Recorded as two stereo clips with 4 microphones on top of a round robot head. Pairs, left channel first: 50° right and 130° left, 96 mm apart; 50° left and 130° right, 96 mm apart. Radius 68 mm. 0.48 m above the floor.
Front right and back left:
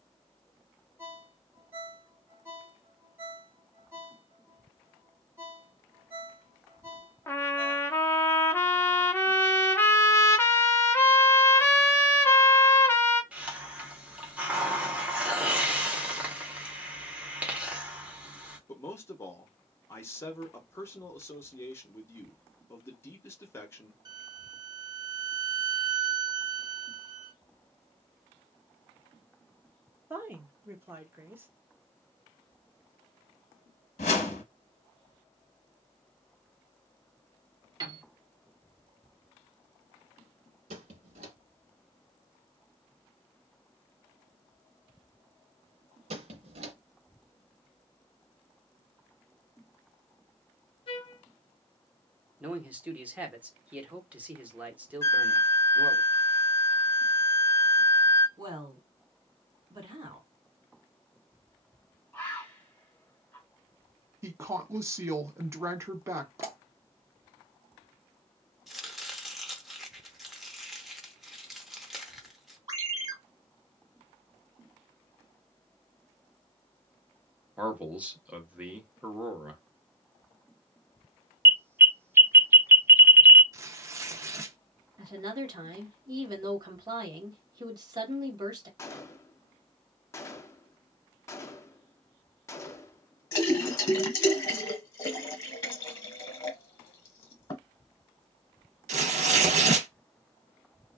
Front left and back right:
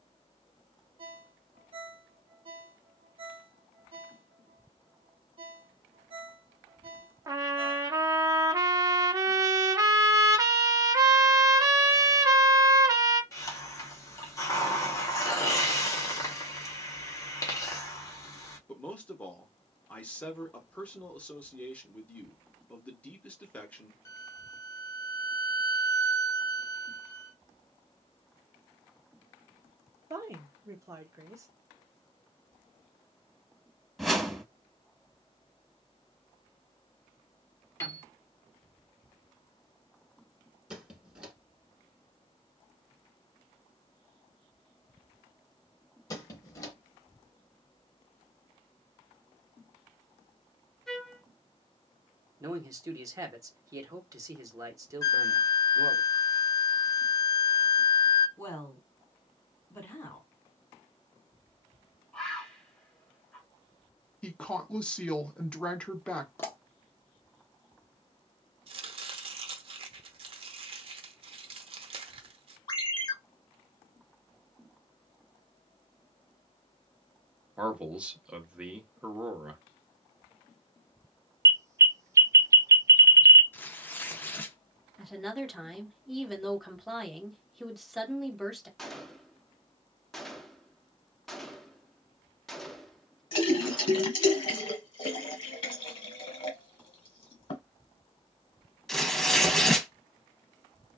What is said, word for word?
Most of all, I sever a personal association with you of the deepest affection Fine, replied Grace. Knowing his studious habits, he had hoped to see his light still burning, nor... Well, but how? He caught Lucille and dragged her back. Marvels of the Aurora. At another time, even though complying, he would suddenly burst out.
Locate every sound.
1.0 s a ringtone: 160° right, 0.9 m
7.3 s a trumpet: 105° right, 0.7 m
13.3 s a hiss: 65° left, 1.1 m
18.7 s a man speaking: 10° right, 0.8 m
24.1 s a violin: 100° left, 2.0 m
30.1 s a woman speaking: 170° right, 1.0 m
34.0 s a whoosh: 40° right, 0.7 m
37.8 s a piano: 100° left, 2.0 m
40.7 s a squeak: 150° left, 1.1 m
46.1 s a squeak: 110° left, 0.8 m
50.9 s a trumpet: 35° right, 0.6 m
52.4 s a man speaking: 165° right, 1.1 m
55.0 s a flute: 10° left, 0.6 m
58.4 s a woman speaking: 105° left, 1.8 m
62.1 s a bird: 15° right, 1.3 m
64.2 s a woman speaking: 115° left, 0.8 m
66.4 s a pop: 95° left, 1.0 m
68.7 s chopping: 145° right, 0.8 m
72.7 s a ringtone: 85° left, 1.2 m
77.6 s a man speaking: 175° left, 0.9 m
81.5 s an alarm: 170° right, 0.5 m
83.5 s tearing paper: 105° left, 0.6 m
85.0 s a woman speaking: 140° left, 1.1 m
88.8 s a gunshot: 35° right, 0.6 m
93.3 s a splash: 10° left, 1.1 m
98.9 s tearing paper: 135° left, 0.6 m